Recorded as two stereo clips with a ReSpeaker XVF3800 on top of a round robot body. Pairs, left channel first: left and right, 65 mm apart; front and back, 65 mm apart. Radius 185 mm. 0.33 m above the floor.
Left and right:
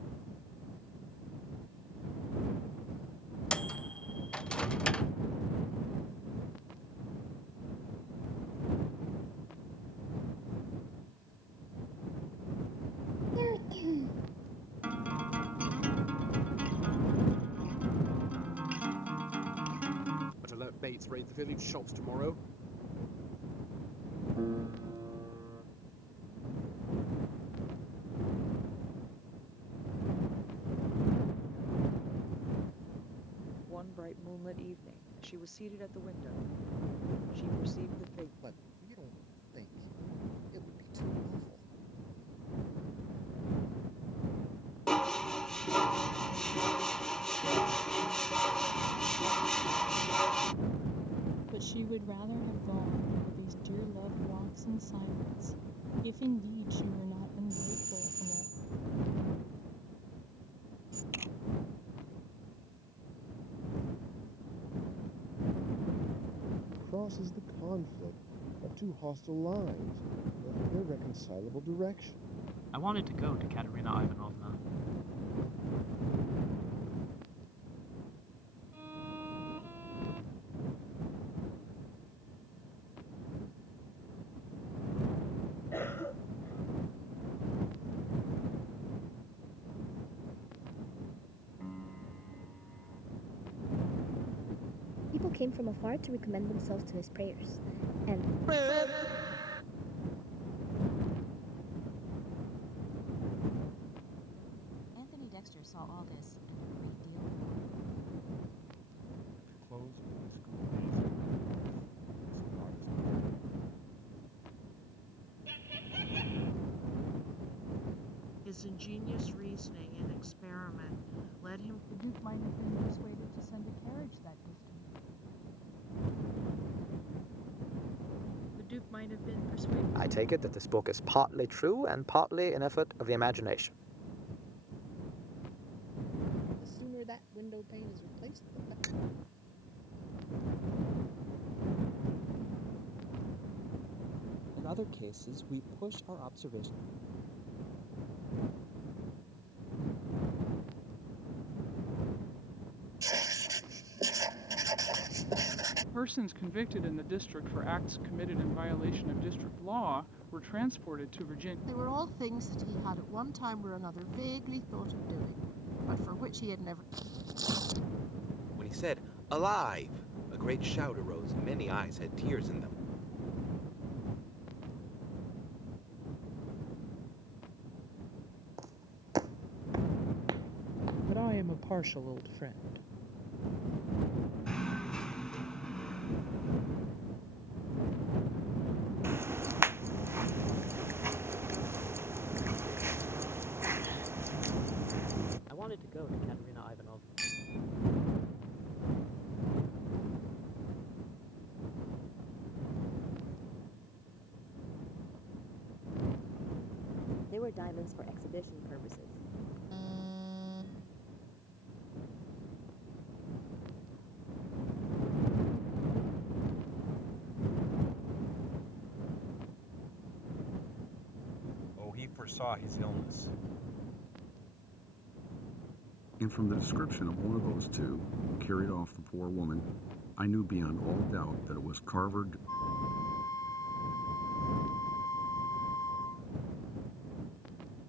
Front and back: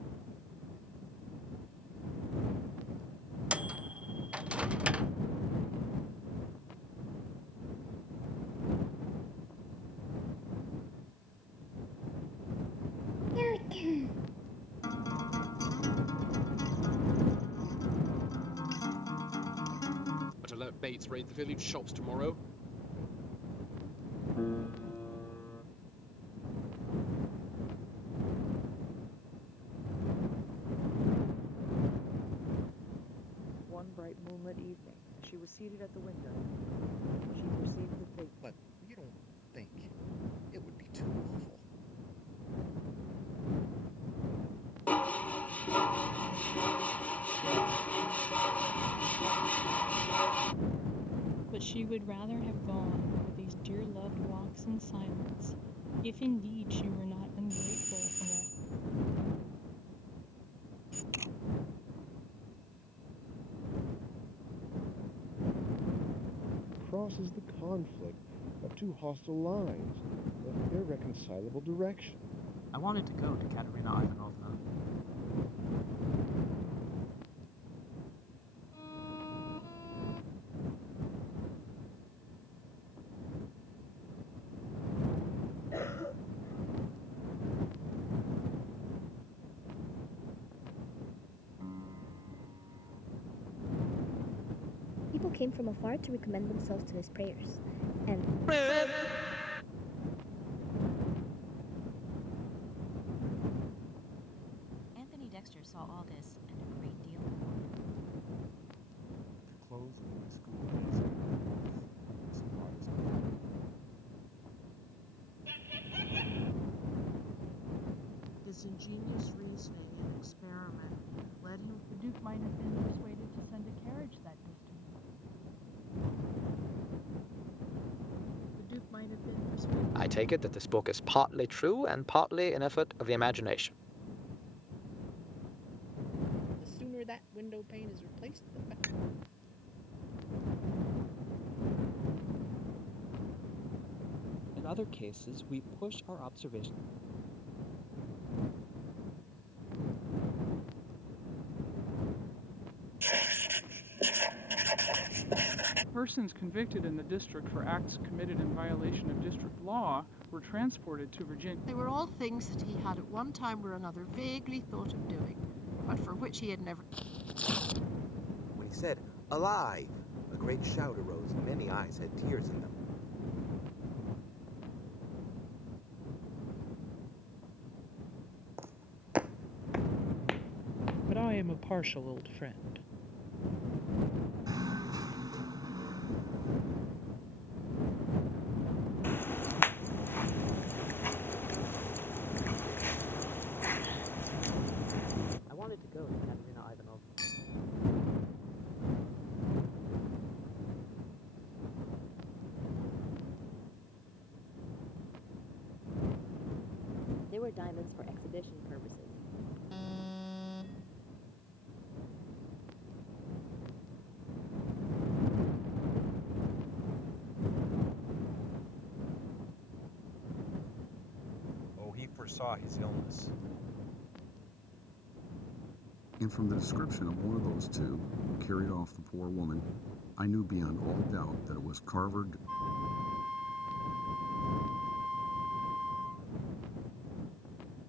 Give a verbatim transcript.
To let Bates raid the village shops tomorrow. One bright moonlit evening, she was seated at the window. She perceived the figure. But you don't think it would be too awful? But she would rather have gone over these dear-loved walks in silence, if indeed she were not ungrateful enough. Crosses the conflict of two hostile lines of irreconcilable direction. I wanted to go to Katerina Ivanovna. People came from afar to recommend themselves to his prayers, and Anthony Dexter saw all this and a great deal more. The close of my school days is not as good. His ingenious reasoning and experiment led him. The Duke might have been persuaded to send a carriage that distance. The Duke might have been persuaded. I take it that this book is partly true and partly an effort of the imagination. The sooner that window pane is replaced, the better. In other cases, we push our observation. Persons convicted in the district for acts committed in violation of district law were transported to Virginia. They were all things that he had at one time or another vaguely thought of doing, but for which he had never... When he said, "Alive!" a great shout arose and many eyes had tears in them. But I am a partial old friend. To go to Katerina Ivanovna. They were diamonds for exhibition purposes. Oh, he foresaw his illness. And from the description of one of those two who carried off the poor woman, I knew beyond all doubt that it was Carver.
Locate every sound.
3.5 s a microwave: 140° left
13.3 s a child speaking: 95° right
14.8 s a guitar: 20° right
20.4 s a man speaking: 100° right
24.4 s a piano: 60° right
33.7 s a woman speaking: 5° left
38.4 s a man speaking: 85° right
44.9 s dishes clattering: 20° left
51.5 s a woman speaking: 75° right
57.5 s a doorbell: 90° right
61.1 s a camera shutter: 140° right
66.7 s a man speaking: 110° right
72.7 s a man speaking: 20° right
78.7 s a violin: 35° right
85.7 s a cough: 40° left
91.6 s a piano: 175° left
95.1 s a woman speaking: 45° right
98.5 s singing: 90° right
105.0 s a woman speaking: 85° left
109.4 s a man speaking: 140° right
115.5 s laughter: 135° right
118.5 s a woman speaking: 10° left
121.9 s a woman speaking: 115° left
128.6 s a woman speaking: 10° left
129.9 s a man speaking: 85° right
136.6 s a woman speaking: 100° right
138.8 s a ringtone: 125° right
144.6 s a man speaking: 70° right
153.0 s writing: 125° right
155.9 s a woman speaking: 140° right
161.7 s a woman speaking: 95° right
166.9 s tearing paper: 70° right
168.6 s a man speaking: 5° right
178.6 s footsteps: 130° right; by 181.0 s 75° right
181.1 s a woman speaking: 70° right
184.5 s knocking: 170° left
189.0 s ticking: 50° right
195.5 s a man speaking: 25° left
197.2 s a clink: 5° right
207.3 s a woman speaking: 55° left
209.7 s an alarm: 90° right
221.8 s a man speaking: 40° left
226.2 s a man speaking: 35° left
232.5 s a flute: 105° left